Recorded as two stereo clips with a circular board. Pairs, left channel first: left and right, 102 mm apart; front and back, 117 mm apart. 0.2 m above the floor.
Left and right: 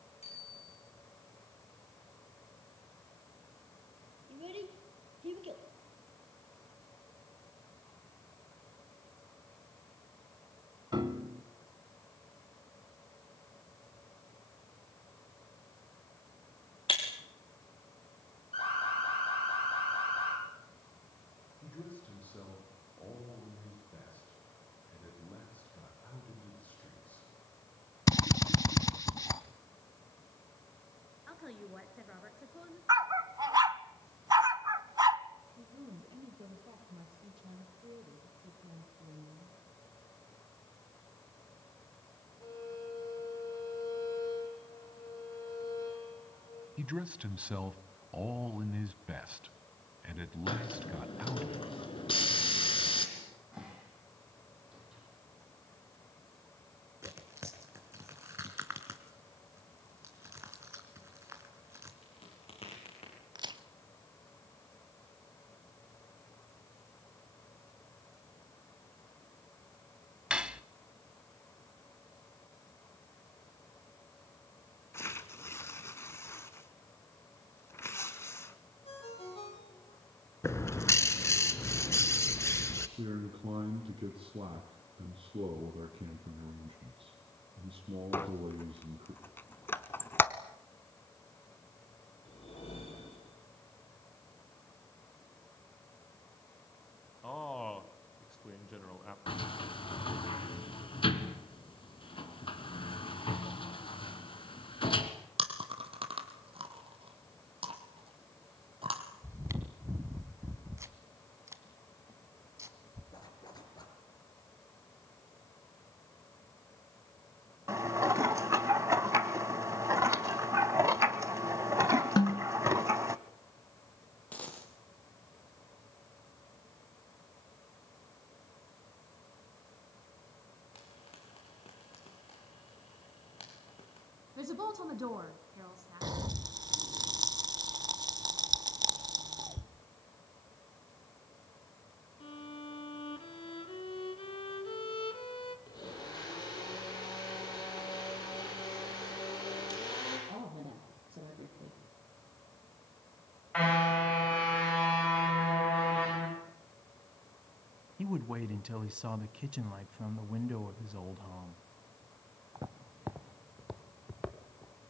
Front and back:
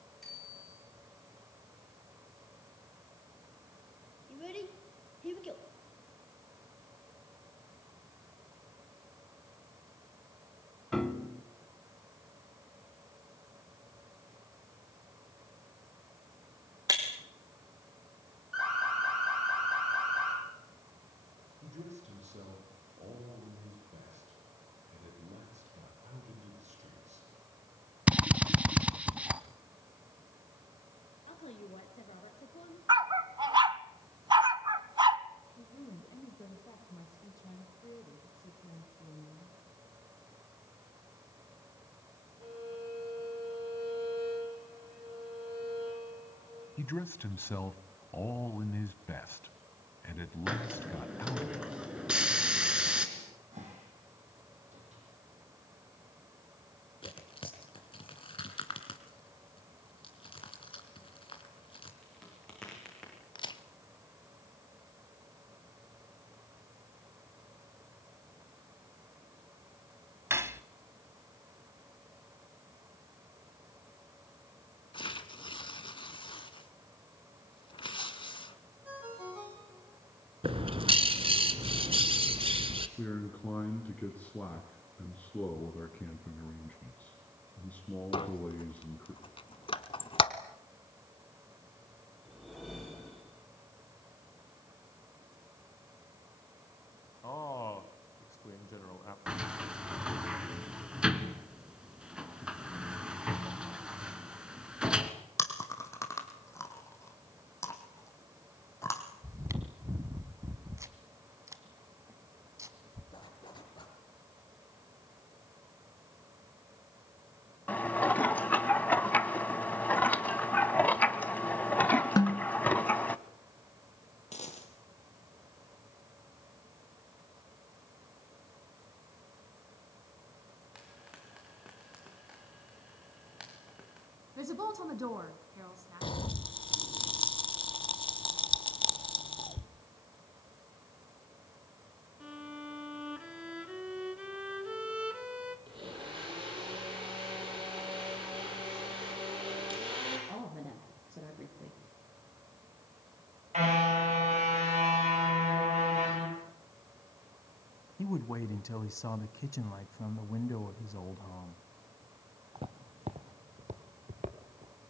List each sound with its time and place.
0.2 s a bicycle bell: 90° left, 10 m
4.3 s a child speaking: 85° right, 3.5 m
10.9 s a piano: 85° right, 1.7 m
16.9 s breaking glass: 120° left, 4 m
18.5 s an alarm: 95° left, 10 m
21.6 s a man speaking: 165° left, 9.5 m
28.1 s a drill: 110° left, 0.7 m
31.3 s a woman speaking: 5° left, 4 m
32.9 s a dog barking: 135° right, 0.6 m
35.6 s a woman speaking: 60° right, 5 m
42.4 s a violin: 145° left, 7 m
46.8 s a man speaking: 35° right, 1.1 m
50.5 s a hiss: 100° left, 3 m
53.2 s a cupboard door: 170° right, 8 m
57.0 s tearing paper: 30° right, 3 m
62.0 s a crack: 85° left, 8.5 m
63.4 s a crack: 45° right, 1.1 m
70.3 s cutlery clinking: 155° right, 0.7 m
74.9 s tearing paper: 30° left, 1.4 m
78.8 s a ringtone: 105° left, 8 m
80.4 s a bird: 150° left, 1.4 m
83.0 s a man speaking: 75° right, 3 m
88.1 s a squeak: 25° left, 1.1 m
92.2 s a whoosh: 90° left, 6 m
97.2 s a man speaking: 15° left, 1.6 m
99.3 s a sliding door: 100° left, 1.8 m
105.4 s chewing: 65° right, 2.5 m
109.2 s chewing: 130° right, 1.5 m
113.1 s a zipper: 50° left, 4.5 m
117.7 s dishes clattering: 65° right, 0.9 m
122.2 s a snare drum: 55° left, 1.4 m
124.3 s a dropped coin: 15° left, 3.5 m
130.8 s frying: 95° left, 4.5 m
134.4 s a woman speaking: 125° right, 2 m
136.0 s a pop: 40° right, 0.7 m
142.2 s a violin: 100° left, 1.3 m
145.7 s a blender: 135° left, 7.5 m
150.3 s a woman speaking: 110° right, 4.5 m
153.5 s a car horn: 170° left, 9.5 m
158.0 s a man speaking: 20° right, 1.1 m
162.6 s footsteps: 140° right, 1.4 m; by 164.7 s 165° left, 2.5 m